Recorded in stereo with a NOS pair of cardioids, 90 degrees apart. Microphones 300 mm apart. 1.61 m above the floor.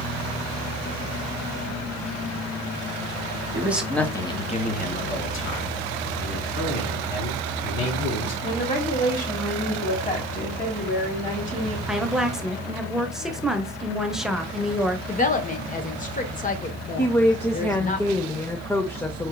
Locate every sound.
3.5 s a man speaking: 10° right, 1.1 m; by 8.3 s 70° left, 3 m
8.4 s a woman speaking: 25° left, 1.4 m
11.9 s a woman speaking: straight ahead, 0.8 m
15.1 s a woman speaking: 25° left, 1.0 m
17.0 s a woman speaking: 10° left, 0.5 m